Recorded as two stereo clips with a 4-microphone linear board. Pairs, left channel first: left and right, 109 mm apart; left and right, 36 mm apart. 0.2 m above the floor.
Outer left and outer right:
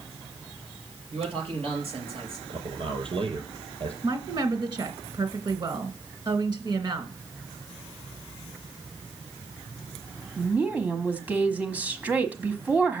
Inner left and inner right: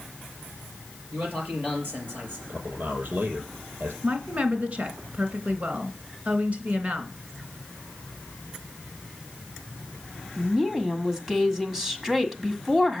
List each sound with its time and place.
1.1 s a man speaking: 60° right (ahead or behind), 5.5 m
2.5 s a man speaking: 55° right (ahead or behind), 5.5 m
4.0 s a woman speaking: 45° right (ahead or behind), 2 m
10.4 s a woman speaking: 15° right (ahead or behind), 1.3 m